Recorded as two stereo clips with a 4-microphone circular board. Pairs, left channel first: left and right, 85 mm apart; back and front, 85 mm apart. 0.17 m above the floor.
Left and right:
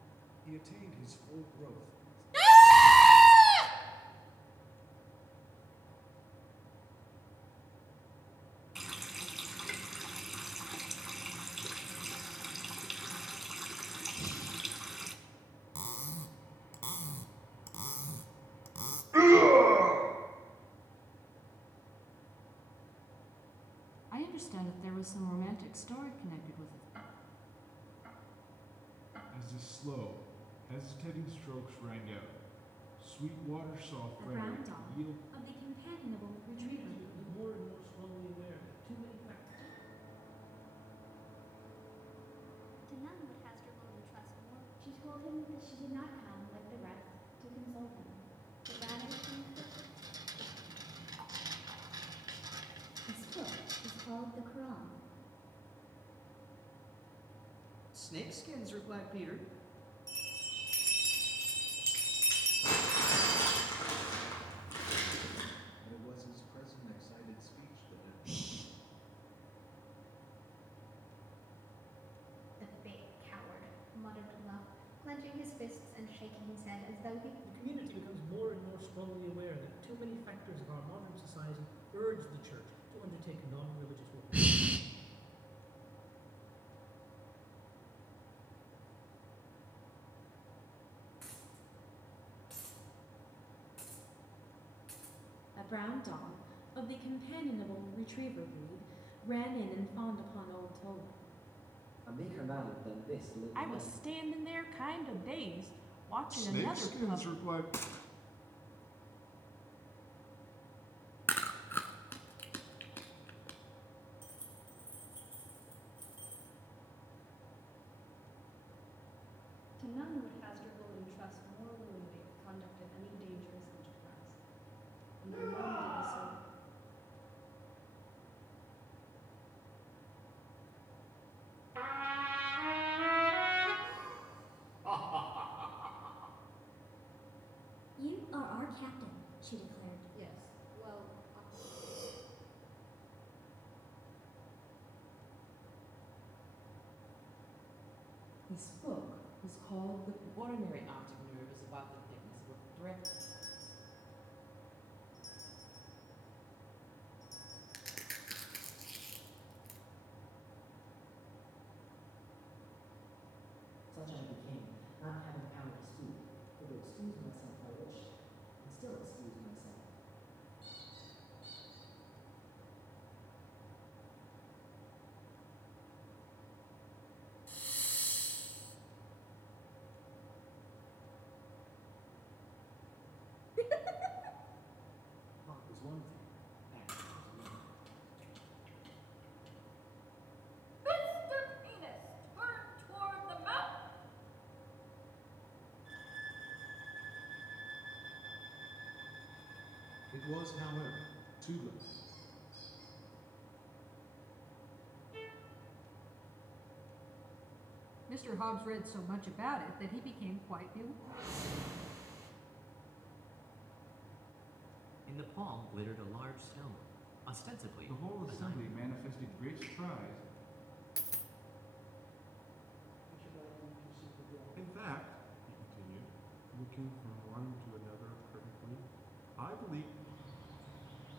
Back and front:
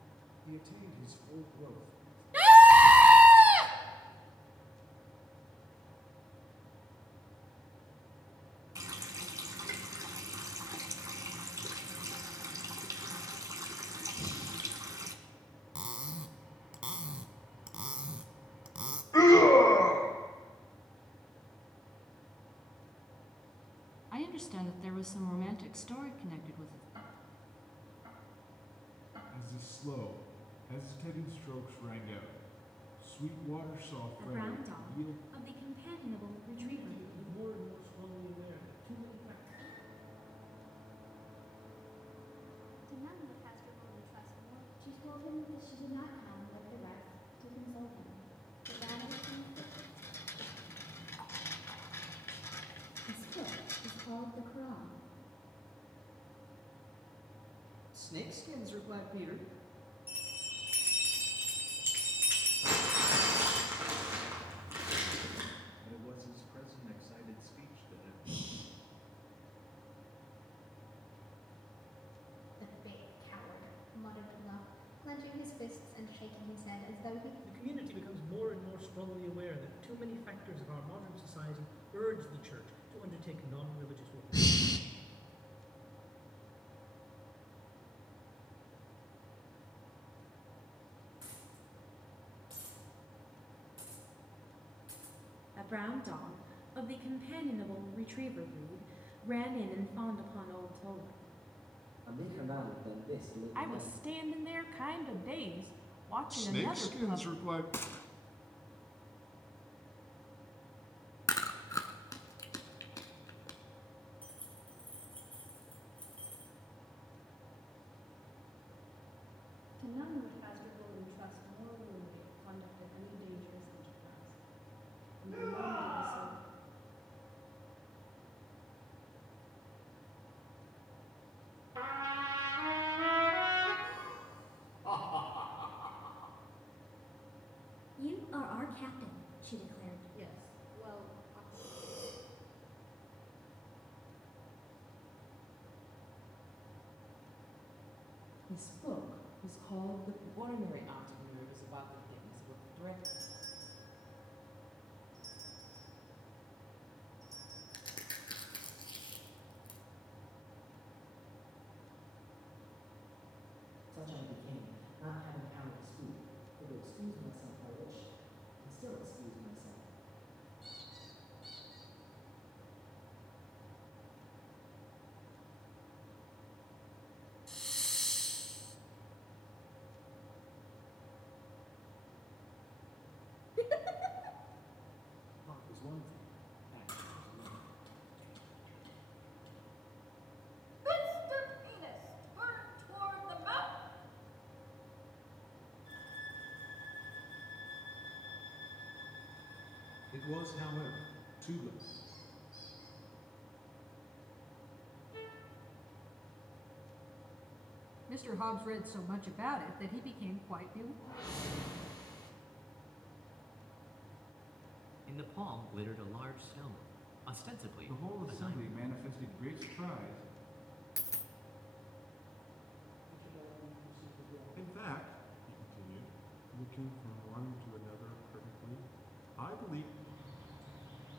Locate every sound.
0.5 s a man speaking: straight ahead, 3 m
2.3 s a scream: straight ahead, 1.0 m
8.8 s a running tap: 5° right, 0.9 m
14.2 s breathing: 135° left, 1.0 m
15.8 s cutlery clinking: 65° left, 0.7 m
19.1 s a scream: 140° right, 3.5 m
24.1 s a woman speaking: 100° left, 1.2 m
26.9 s ticking: 15° right, 4 m
29.3 s a man speaking: 160° right, 1.6 m
34.2 s a woman speaking: 55° right, 2.5 m
36.5 s a man speaking: 15° left, 5 m
39.5 s a microwave: 65° left, 7.5 m
42.9 s a woman speaking: straight ahead, 1.7 m
44.8 s a woman speaking: 165° right, 4.5 m
48.6 s dripping: 125° right, 0.7 m
53.1 s a woman speaking: 170° left, 5.5 m
57.9 s a man speaking: 5° right, 2.5 m
60.1 s a bell: 55° left, 2.5 m
62.6 s crumpling: 50° left, 4.5 m
65.8 s a man speaking: 65° left, 3.5 m
68.2 s breathing: 10° right, 3 m
72.6 s a woman speaking: 150° right, 3 m
77.4 s a man speaking: 75° right, 2.5 m
84.3 s breathing: 160° right, 0.9 m
91.2 s a dropped coin: 5° left, 5.5 m
95.6 s a woman speaking: 65° left, 2 m
102.1 s a man speaking: 10° right, 6.5 m
103.5 s a woman speaking: 35° right, 1.1 m
106.3 s a man speaking: 90° left, 1.2 m
107.7 s a gunshot: 135° left, 0.7 m
111.3 s chewing: 145° left, 1.1 m
114.2 s keys jangling: 110° left, 3 m
119.8 s a woman speaking: 5° left, 5 m
125.3 s a shout: 70° left, 8.5 m
131.8 s a trumpet: 30° right, 3.5 m
133.8 s laughter: 165° right, 4.5 m
138.0 s a woman speaking: 115° left, 2.5 m
140.1 s a woman speaking: 60° right, 3 m
141.5 s breathing: 120° left, 8.5 m
148.5 s a woman speaking: 140° left, 4.5 m
150.2 s a woman speaking: 25° right, 3 m
153.0 s a doorbell: 45° left, 5.5 m
157.7 s a crack: straight behind, 1.8 m
163.9 s a man speaking: 40° left, 6 m
170.6 s a squeak: 90° left, 3.5 m
177.5 s a hiss: 110° left, 0.7 m
183.6 s a giggle: 140° left, 0.9 m
185.4 s a man speaking: 140° left, 3.5 m
186.9 s chewing: 175° right, 5 m
190.8 s a shout: 35° right, 1.5 m
195.8 s a violin: 175° right, 3 m
200.1 s a man speaking: 120° left, 3 m
201.8 s a squeak: 140° left, 6 m
205.1 s a trumpet: 170° left, 3 m
208.1 s a woman speaking: 45° right, 1.1 m
211.0 s a whoosh: 140° right, 1.7 m
215.1 s a man speaking: 55° right, 1.2 m
217.9 s a man speaking: 35° left, 1.6 m
219.6 s a finger snap: 20° right, 6.5 m
221.0 s a dropped coin: 130° left, 0.7 m
223.1 s a man speaking: 5° right, 4.5 m
224.6 s a man speaking: 140° right, 1.8 m
229.9 s a bird: 45° left, 3 m